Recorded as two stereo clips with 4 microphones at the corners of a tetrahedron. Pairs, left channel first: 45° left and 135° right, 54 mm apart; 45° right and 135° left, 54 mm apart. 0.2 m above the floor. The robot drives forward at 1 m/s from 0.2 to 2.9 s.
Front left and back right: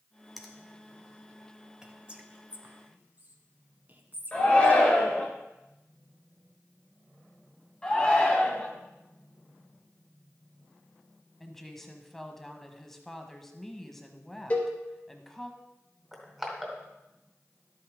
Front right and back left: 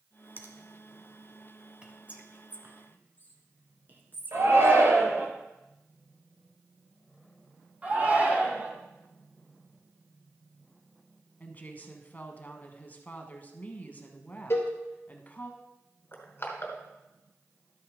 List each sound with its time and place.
0.4 s a finger snap: 135° left, 1.1 m; by 0.5 s 145° left, 1.2 m
1.8 s whispering: 170° left, 1.1 m; by 4.8 s 175° left, 1.8 m
4.3 s a shout: 115° left, 2.5 m
7.8 s a shout: 105° left, 2.0 m
11.4 s a woman speaking: 35° right, 1.1 m
14.5 s a cowbell: 5° right, 2.5 m
16.1 s crushing: 45° right, 2.0 m